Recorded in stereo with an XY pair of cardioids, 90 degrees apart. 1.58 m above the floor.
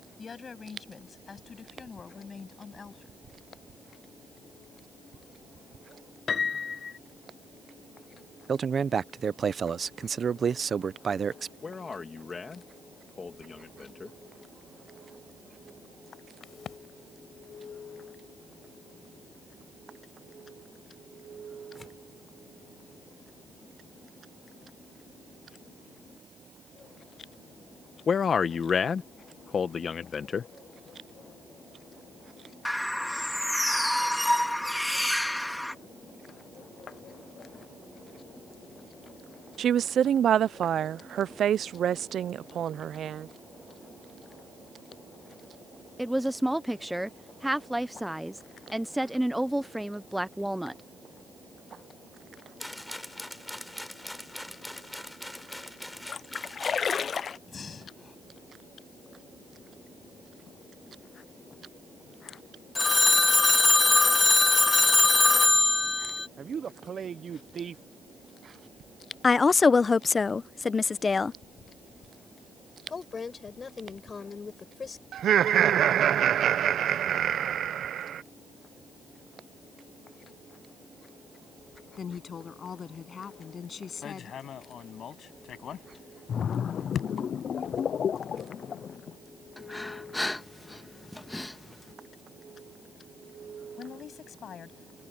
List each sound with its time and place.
0.2 s a woman speaking: 40° left
6.3 s a piano: 45° left
8.5 s a man speaking: 45° right
11.6 s a man speaking: 40° left
16.4 s a crack: 70° left
21.7 s tearing paper: 30° left
28.1 s a man speaking: 50° left
32.6 s a bird: 5° left
39.6 s a woman speaking: 65° right
46.0 s a woman speaking: 5° right
52.6 s a rattle: 10° left
56.1 s a splash: 50° left
57.5 s breathing: 40° left
62.8 s a phone ringing: 25° left
66.4 s a man speaking: 50° right
69.2 s a woman speaking: 35° left
72.9 s a woman speaking: 40° left
75.1 s laughter: 65° right
82.0 s a woman speaking: 50° left
84.0 s hammering: 65° left
86.3 s a splash: 60° left
89.6 s breathing: 15° left
93.8 s a woman speaking: 65° left